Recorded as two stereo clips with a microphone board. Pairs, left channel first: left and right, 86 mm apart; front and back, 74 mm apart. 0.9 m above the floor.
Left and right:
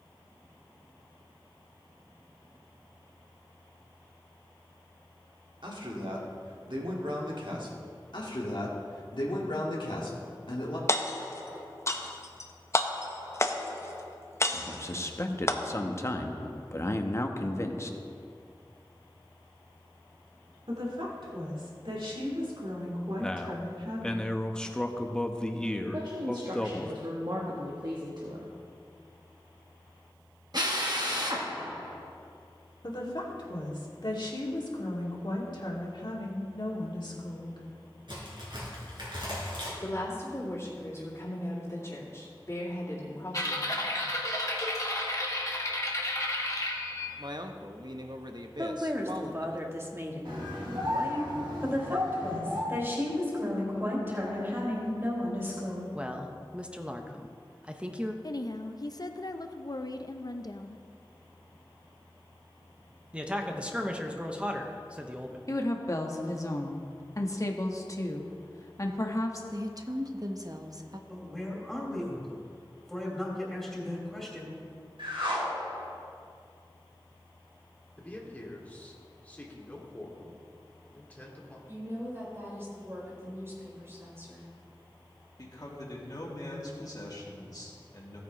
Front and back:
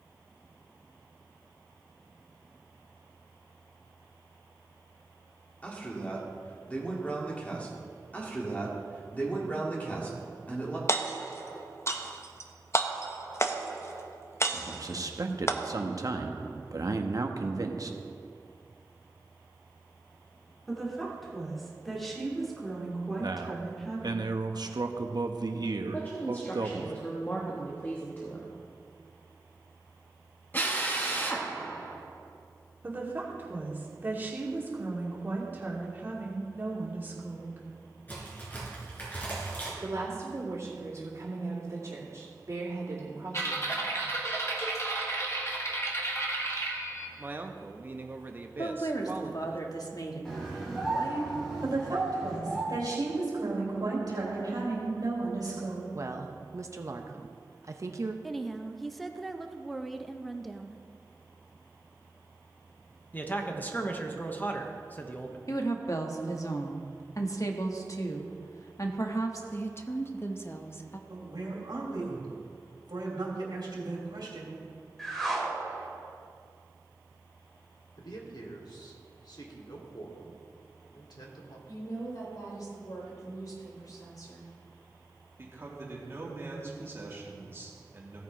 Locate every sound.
5.6 s a man speaking: 70° right, 1.9 m
8.1 s a man speaking: 70° left, 1.7 m
10.9 s hammering: 40° left, 0.8 m
14.5 s a man speaking: 145° left, 0.9 m
20.7 s a woman speaking: 90° right, 3 m
23.2 s a man speaking: 170° left, 0.8 m
25.9 s a woman speaking: 60° right, 1.3 m
30.5 s a drill: 60° right, 1.4 m
32.8 s a woman speaking: 115° left, 2 m
38.1 s a crack: 65° right, 4.5 m
39.8 s a woman speaking: 140° left, 2.5 m
43.3 s typing on a keyboard: 45° left, 1.7 m
47.2 s a man speaking: 120° right, 0.8 m
48.6 s a woman speaking: 30° right, 1.3 m
50.2 s a scream: 80° right, 3 m
51.6 s a woman speaking: 155° right, 4.5 m
55.9 s a woman speaking: 165° right, 0.9 m
58.2 s a woman speaking: 90° left, 0.6 m
63.1 s a man speaking: 30° right, 0.9 m
65.5 s a woman speaking: 40° left, 1.1 m
69.5 s a woman speaking: 55° right, 0.8 m
71.1 s a man speaking: straight behind, 3 m
75.0 s a whoosh: 85° right, 3 m
78.0 s a man speaking: 15° left, 2 m
81.7 s a woman speaking: 30° right, 4 m
85.4 s a man speaking: 130° left, 2 m